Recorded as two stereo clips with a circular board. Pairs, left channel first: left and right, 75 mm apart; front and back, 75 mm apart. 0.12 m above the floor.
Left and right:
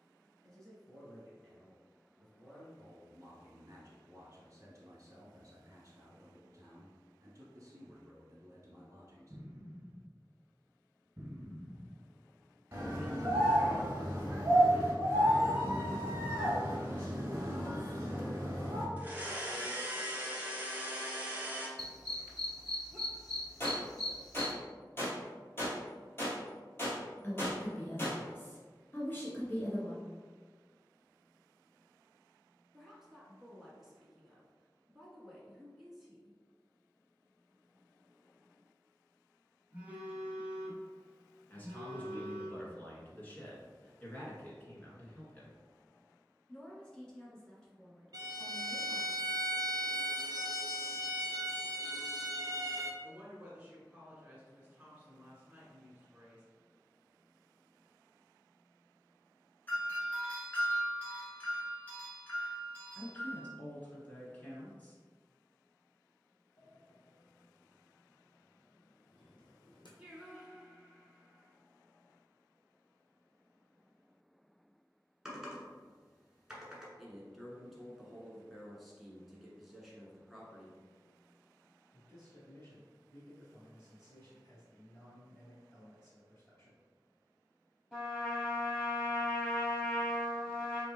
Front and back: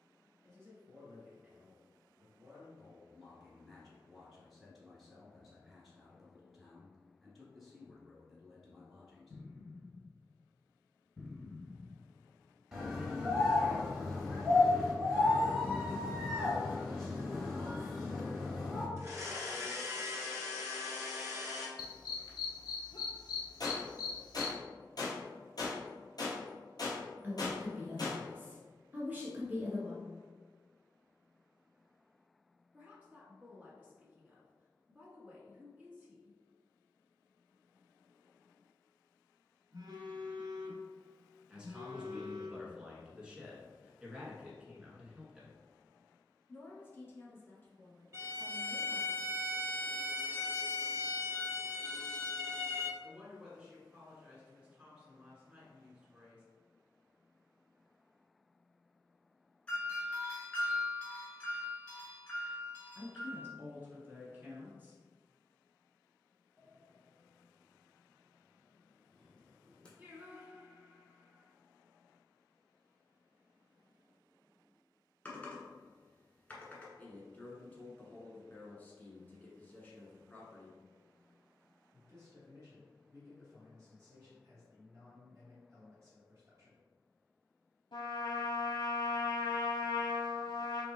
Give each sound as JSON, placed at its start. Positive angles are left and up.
{"t": 0.4, "sound": "a man speaking", "azimuth_deg": 165, "distance_m": 1.9}
{"t": 2.8, "sound": "a man speaking", "azimuth_deg": -100, "distance_m": 1.3}
{"t": 9.3, "sound": "an explosion", "azimuth_deg": -95, "distance_m": 1.2}
{"t": 12.7, "sound": "a scream", "azimuth_deg": -120, "distance_m": 1.2}
{"t": 19.0, "sound": "a blender", "azimuth_deg": -145, "distance_m": 1.1}
{"t": 21.8, "sound": "a dog barking", "azimuth_deg": 0, "distance_m": 0.9}
{"t": 23.6, "sound": "a gunshot", "azimuth_deg": 30, "distance_m": 1.8}
{"t": 27.2, "sound": "a woman speaking", "azimuth_deg": 130, "distance_m": 1.6}
{"t": 32.7, "sound": "a woman speaking", "azimuth_deg": -175, "distance_m": 1.1}
{"t": 39.7, "sound": "a phone buzzing", "azimuth_deg": -165, "distance_m": 1.1}
{"t": 41.5, "sound": "a man speaking", "azimuth_deg": 115, "distance_m": 1.2}
{"t": 46.5, "sound": "a woman speaking", "azimuth_deg": 20, "distance_m": 1.3}
{"t": 48.1, "sound": "a violin", "azimuth_deg": -125, "distance_m": 0.6}
{"t": 53.0, "sound": "a woman speaking", "azimuth_deg": -130, "distance_m": 1.6}
{"t": 59.7, "sound": "a doorbell", "azimuth_deg": 55, "distance_m": 1.6}
{"t": 63.0, "sound": "a woman speaking", "azimuth_deg": 140, "distance_m": 1.5}
{"t": 66.6, "sound": "a sliding door", "azimuth_deg": 75, "distance_m": 1.1}
{"t": 70.0, "sound": "singing", "azimuth_deg": -160, "distance_m": 1.1}
{"t": 75.2, "sound": "typing on a keyboard", "azimuth_deg": -25, "distance_m": 1.2}
{"t": 77.0, "sound": "a man speaking", "azimuth_deg": -5, "distance_m": 1.1}
{"t": 81.9, "sound": "a man speaking", "azimuth_deg": 145, "distance_m": 2.0}
{"t": 87.9, "sound": "a trumpet", "azimuth_deg": 5, "distance_m": 1.7}